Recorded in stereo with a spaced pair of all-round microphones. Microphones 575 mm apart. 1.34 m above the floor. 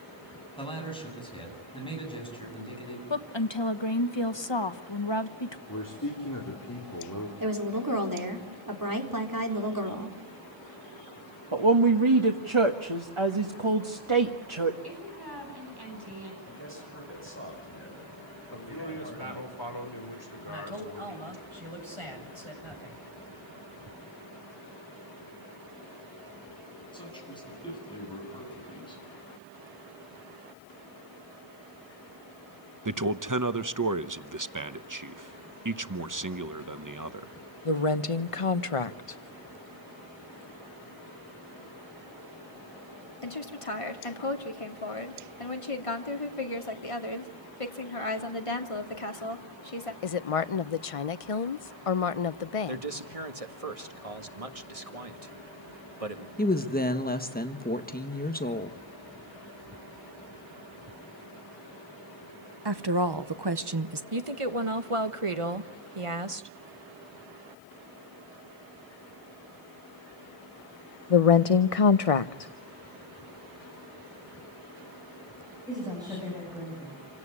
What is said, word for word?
The latter shook his head and made a gesture indicative. Look until a grain feels soft when rubbed between. We're speaking of the people. Well, there was a little girl there, a bright black-eyed little girl. But when we read of churches as is called state church. If you have an idea. Yes, we're a bit soft together. A furious battle followed in which the guards. I told Alma. She looked sad and said nothing. Such was the fifth labor of Hercules. They told ten other stories of this bandit chief, each more singular than the other. The renting contract. Interest retired, and Poetry came forward, and when she had gone through her figures like the others, fixing her eyes on the damsel of the castle, she said, "Is it Martin of the China Kilns, or Martin of the Bay?" Their disappearance at first caused much disquietude, but it... He was then less than fourteen years old. After all, the question is... You think it went off well, Creedle? He asked. The renting contract.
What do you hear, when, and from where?
0.6 s a man speaking: 10° left (ahead or behind), 8.5 m
3.1 s a woman speaking: 50° left (ahead or behind), 1.3 m
5.7 s a man speaking: 35° left (ahead or behind), 3.5 m
7.4 s a woman speaking: 35° right (ahead or behind), 4 m
11.5 s a woman speaking: 55° right (ahead or behind), 1.5 m
14.8 s a woman speaking: 40° right (ahead or behind), 10 m
16.5 s a man speaking: 20° left (ahead or behind), 9 m
18.5 s a man speaking: 40° left (ahead or behind), 5.5 m
20.4 s a man speaking: 55° right (ahead or behind), 7.5 m
26.9 s a man speaking: 10° left (ahead or behind), 10 m
32.9 s a man speaking: 35° right (ahead or behind), 0.9 m
37.6 s a woman speaking: 65° left (ahead or behind), 1.1 m
43.2 s a woman speaking: 65° left (ahead or behind), 2.5 m
50.0 s a woman speaking: 70° left (ahead or behind), 0.7 m
52.7 s a man speaking: 80° right, 2.0 m
56.4 s a woman speaking: 15° left (ahead or behind), 1.5 m
62.6 s a woman speaking: 45° right (ahead or behind), 0.9 m
64.1 s a woman speaking: 60° right (ahead or behind), 1.4 m
71.1 s a woman speaking: 75° left (ahead or behind), 0.8 m
75.7 s a woman speaking: 5° right (ahead or behind), 9 m